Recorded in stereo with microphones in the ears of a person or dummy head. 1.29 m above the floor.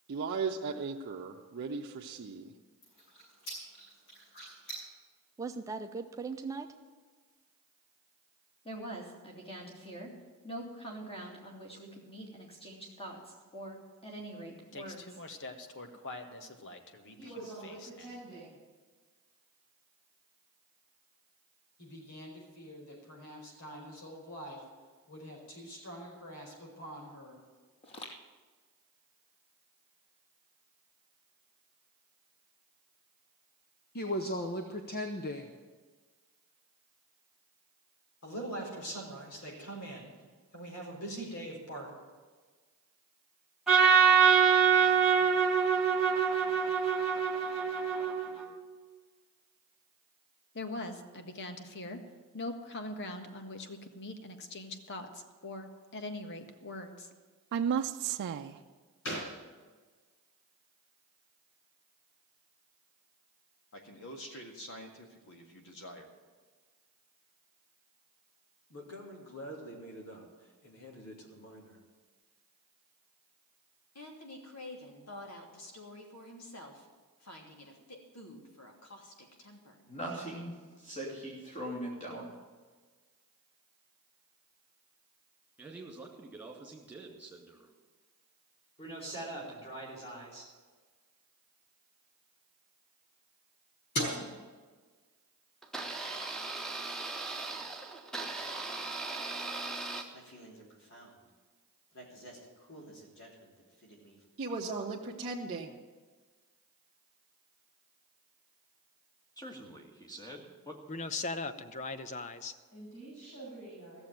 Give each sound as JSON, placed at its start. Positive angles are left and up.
{"t": 0.1, "sound": "a man speaking", "side_deg": -60, "distance_m": 0.9}
{"t": 2.8, "sound": "chewing", "side_deg": 60, "distance_m": 7.5}
{"t": 5.4, "sound": "a woman speaking", "side_deg": -10, "distance_m": 0.6}
{"t": 8.7, "sound": "a woman speaking", "side_deg": 35, "distance_m": 2.5}
{"t": 14.7, "sound": "a man speaking", "side_deg": 55, "distance_m": 1.7}
{"t": 17.2, "sound": "a woman speaking", "side_deg": 30, "distance_m": 8.5}
{"t": 21.8, "sound": "a woman speaking", "side_deg": 85, "distance_m": 4.5}
{"t": 27.8, "sound": "footsteps", "side_deg": 30, "distance_m": 2.5}
{"t": 34.0, "sound": "a woman speaking", "side_deg": 50, "distance_m": 0.8}
{"t": 38.2, "sound": "a man speaking", "side_deg": 85, "distance_m": 4.5}
{"t": 43.7, "sound": "a trumpet", "side_deg": -5, "distance_m": 1.8}
{"t": 50.5, "sound": "a woman speaking", "side_deg": 55, "distance_m": 1.4}
{"t": 57.5, "sound": "a woman speaking", "side_deg": -45, "distance_m": 0.5}
{"t": 59.0, "sound": "a thud", "side_deg": 70, "distance_m": 3.5}
{"t": 63.7, "sound": "a man speaking", "side_deg": 75, "distance_m": 1.8}
{"t": 68.7, "sound": "a man speaking", "side_deg": 65, "distance_m": 3.0}
{"t": 74.0, "sound": "a woman speaking", "side_deg": 80, "distance_m": 3.0}
{"t": 79.9, "sound": "a man speaking", "side_deg": 45, "distance_m": 3.0}
{"t": 85.6, "sound": "a man speaking", "side_deg": 0, "distance_m": 2.0}
{"t": 88.8, "sound": "a man speaking", "side_deg": 35, "distance_m": 4.0}
{"t": 94.0, "sound": "a thud", "side_deg": 50, "distance_m": 6.0}
{"t": 95.6, "sound": "a blender", "side_deg": 10, "distance_m": 1.1}
{"t": 100.1, "sound": "a man speaking", "side_deg": 70, "distance_m": 3.5}
{"t": 104.4, "sound": "a woman speaking", "side_deg": -40, "distance_m": 1.1}
{"t": 109.4, "sound": "a man speaking", "side_deg": 25, "distance_m": 1.6}
{"t": 110.9, "sound": "a man speaking", "side_deg": 35, "distance_m": 0.9}
{"t": 112.7, "sound": "a woman speaking", "side_deg": 75, "distance_m": 7.5}